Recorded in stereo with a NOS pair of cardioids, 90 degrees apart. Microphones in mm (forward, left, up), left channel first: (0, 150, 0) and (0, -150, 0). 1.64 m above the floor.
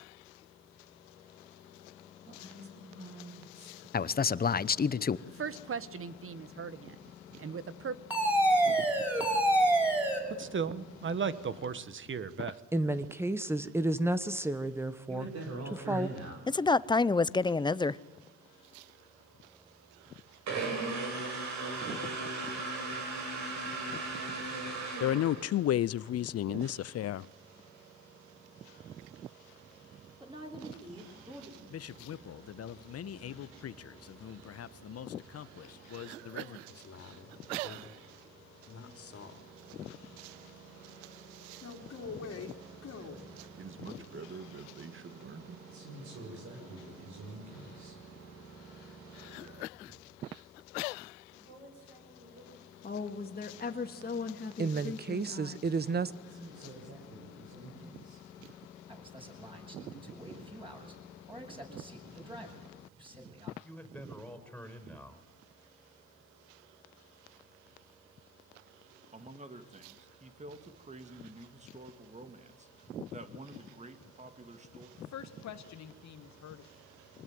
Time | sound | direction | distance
2.2 | a woman speaking | 50° right | 8.5 m
3.9 | a man speaking | 30° left | 0.9 m
5.3 | a woman speaking | 45° right | 1.4 m
8.1 | a fire alarm | 5° right | 6.5 m
10.3 | a man speaking | 40° right | 1.5 m
12.7 | a woman speaking | 10° right | 1.1 m
15.1 | a man speaking | 55° right | 5.5 m
16.5 | a woman speaking | 15° left | 0.7 m
20.5 | a blender | 65° right | 7 m
25.0 | a woman speaking | 55° left | 0.6 m
30.2 | a woman speaking | 15° right | 5.5 m
31.7 | a man speaking | 55° left | 1.2 m
36.7 | a man speaking | 50° left | 3.5 m
41.6 | a man speaking | 55° left | 3.5 m
43.6 | a man speaking | 40° right | 2 m
45.7 | a man speaking | 70° right | 7 m
51.3 | a woman speaking | 40° right | 7.5 m
52.8 | a woman speaking | 30° left | 2 m
54.6 | a woman speaking | 35° right | 1.1 m
56.2 | a man speaking | 50° right | 8 m
58.9 | a man speaking | 15° right | 8 m
63.6 | a man speaking | 5° left | 5.5 m
69.1 | a man speaking | 25° right | 2.5 m
75.0 | a woman speaking | 65° left | 1.9 m